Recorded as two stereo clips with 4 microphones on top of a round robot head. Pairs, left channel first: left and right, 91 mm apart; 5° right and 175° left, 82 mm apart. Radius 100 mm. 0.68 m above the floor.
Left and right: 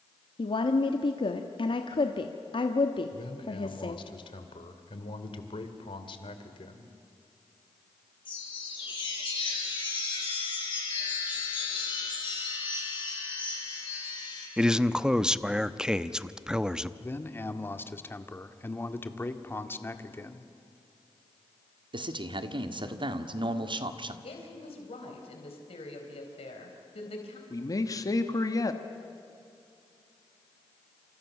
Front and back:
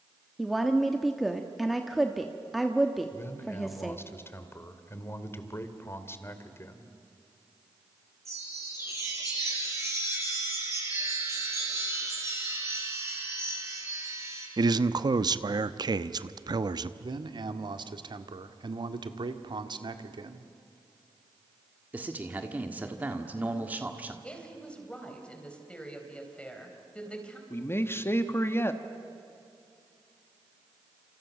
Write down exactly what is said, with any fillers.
He wanted me to be good, and I could be, I would be, Then for his Ham lost sake. his temper and wanted to break Pon's neck again. It is enclosed by arcades with pillars of... Then Ham lost his temper and wanted to break Pon's neck again. The city had again settled down to normal Shropshire. And he was right in this theory of the affair. Did the count... We may save her yet.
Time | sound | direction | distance
0.4 | a woman speaking | 85° left | 1.3 m
3.1 | a man speaking | 55° left | 2.5 m
8.2 | a chime | 120° left | 9 m
14.6 | a man speaking | 170° right | 1.0 m
17.0 | a man speaking | 155° left | 1.7 m
21.9 | a man speaking | 110° right | 1.8 m
24.2 | a woman speaking | 75° left | 4 m
27.5 | a man speaking | 50° left | 1.4 m